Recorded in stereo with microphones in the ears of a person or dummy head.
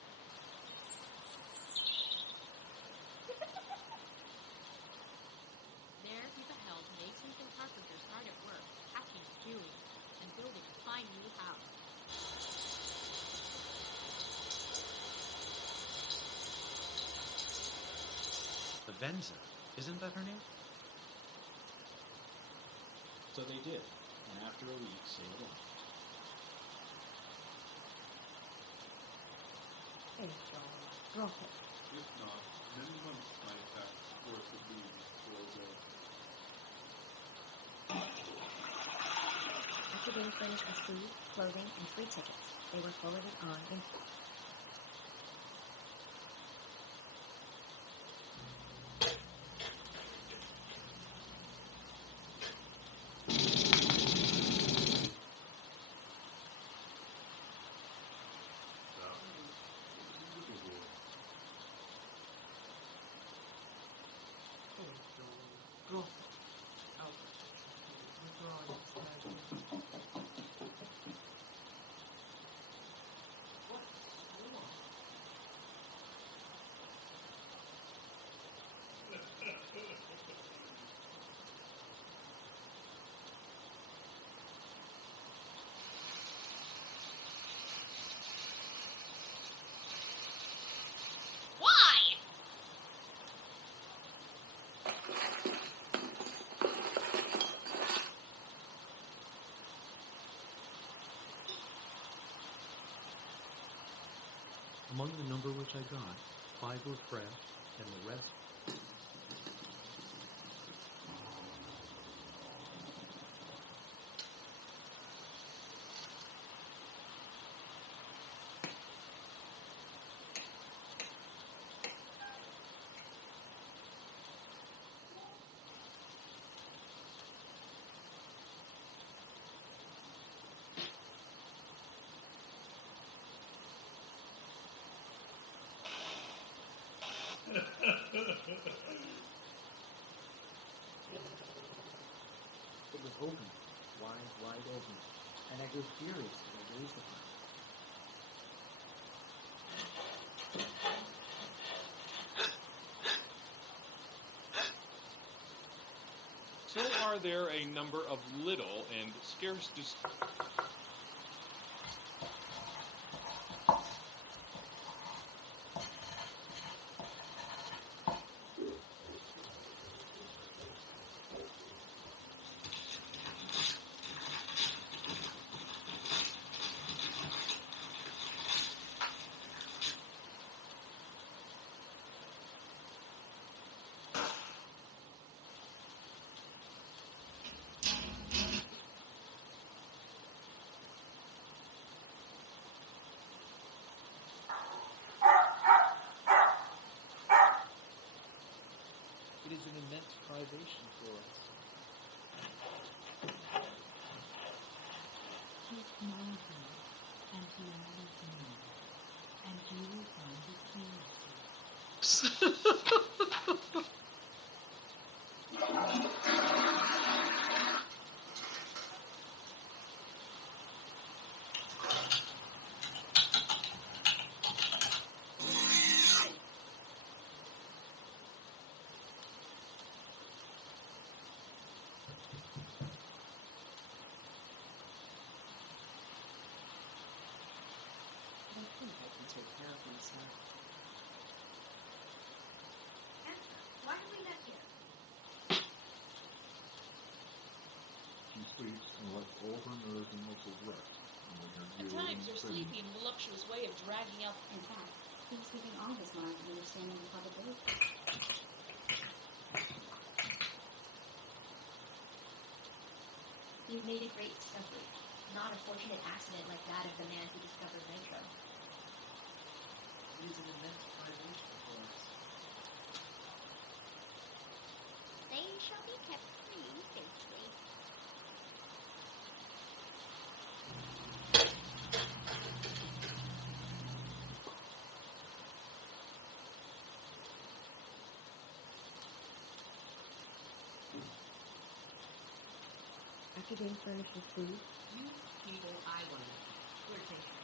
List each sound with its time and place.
0.7 s a bird: 75° left (ahead or behind), 5.5 m
3.3 s a giggle: 5° right (ahead or behind), 0.9 m
6.0 s a woman speaking: 55° left (ahead or behind), 0.7 m
12.1 s frying: 35° left (ahead or behind), 4.5 m
18.9 s a man speaking: 5° left (ahead or behind), 0.7 m
23.3 s a man speaking: 25° right (ahead or behind), 1.3 m
30.2 s a woman speaking: 35° left (ahead or behind), 1.2 m
31.9 s a man speaking: 55° left (ahead or behind), 2.5 m
37.9 s a toilet flushing: 35° left (ahead or behind), 0.7 m
39.9 s a woman speaking: 75° left (ahead or behind), 0.7 m
43.9 s a pop: 85° left, 6.5 m
48.4 s footsteps: 30° left (ahead or behind), 4.5 m; by 54.3 s 75° left (ahead or behind), 6 m
53.3 s writing: 65° left (ahead or behind), 0.9 m
59.0 s a man speaking: 65° right (ahead or behind), 2 m
64.8 s a woman speaking: 85° right, 1.4 m
68.7 s running footsteps: 35° left (ahead or behind), 2 m; by 71.2 s 15° right (ahead or behind), 2.5 m
73.7 s a man speaking: 75° left (ahead or behind), 3.5 m
79.0 s laughter: 45° left (ahead or behind), 4.5 m
85.8 s crumpling: 20° right (ahead or behind), 2 m
91.6 s a shout: 5° left (ahead or behind), 1.2 m
94.8 s dishes clattering: 40° right (ahead or behind), 0.6 m
97.4 s a bell: 50° right (ahead or behind), 0.6 m
101.5 s a cowbell: 45° right (ahead or behind), 4.5 m
104.9 s a man speaking: 5° right (ahead or behind), 0.5 m
108.7 s a running tap: 20° right (ahead or behind), 1.3 m
111.0 s a zipper: 20° right (ahead or behind), 3 m
114.2 s a camera shutter: 25° right (ahead or behind), 4 m
118.6 s chopping: 50° left (ahead or behind), 1.0 m
122.2 s a flute: 75° right (ahead or behind), 1.0 m
125.1 s a child speaking: 75° left (ahead or behind), 3 m
130.8 s a snare drum: 55° left (ahead or behind), 2 m
135.8 s a blender: centre (ahead or behind), 1.2 m
137.5 s laughter: 75° left (ahead or behind), 1.1 m
141.1 s cutlery clinking: 10° right (ahead or behind), 1.4 m
142.9 s a man speaking: 30° left (ahead or behind), 1.4 m
149.7 s sawing: 50° left (ahead or behind), 5.5 m
152.3 s breathing: 5° left (ahead or behind), 0.8 m
156.7 s a man speaking: centre (ahead or behind), 0.5 m
160.0 s knocking: centre (ahead or behind), 0.9 m
161.8 s writing: 70° left (ahead or behind), 3 m
168.6 s scissors: 65° right (ahead or behind), 2.5 m
172.2 s tearing paper: 40° left (ahead or behind), 6 m
179.0 s a clap: 75° left (ahead or behind), 5 m
184.1 s a gunshot: 80° left, 0.7 m
187.2 s a rattle: 40° right (ahead or behind), 1.1 m
188.7 s a snare drum: 90° left, 3.5 m
194.5 s a dog barking: 45° right (ahead or behind), 1.4 m
199.4 s a man speaking: 35° left (ahead or behind), 0.9 m
202.3 s sawing: 35° left (ahead or behind), 0.5 m
205.7 s a woman speaking: 5° left (ahead or behind), 1.6 m
212.0 s a giggle: 5° left (ahead or behind), 0.6 m
215.5 s a toilet flushing: 50° left (ahead or behind), 1.7 m
217.9 s cutlery clinking: 70° right (ahead or behind), 1.4 m
221.5 s typing on a keyboard: 75° left (ahead or behind), 3 m
225.4 s a zipper: 15° right (ahead or behind), 0.7 m
232.1 s knocking: 75° left (ahead or behind), 4.5 m
238.5 s a woman speaking: 70° right (ahead or behind), 1.5 m
243.2 s a woman speaking: 80° left, 4.5 m
245.5 s a snare drum: centre (ahead or behind), 0.8 m
248.3 s a man speaking: 25° left (ahead or behind), 0.9 m
251.8 s a woman speaking: 30° right (ahead or behind), 0.8 m
254.5 s a woman speaking: 70° right (ahead or behind), 2.5 m
257.6 s a pop: 20° left (ahead or behind), 2.5 m
263.7 s a woman speaking: 60° left (ahead or behind), 3 m
270.2 s a man speaking: 70° left (ahead or behind), 2 m
272.9 s a dropped coin: 60° left (ahead or behind), 1.6 m
275.3 s a woman speaking: 45° left (ahead or behind), 0.8 m
280.7 s footsteps: 45° right (ahead or behind), 3.5 m
284.5 s a pop: 10° right (ahead or behind), 1.5 m
290.9 s a cupboard door: 80° left, 3 m
293.4 s a woman speaking: 50° left (ahead or behind), 0.8 m
294.9 s a man speaking: 55° right (ahead or behind), 1.8 m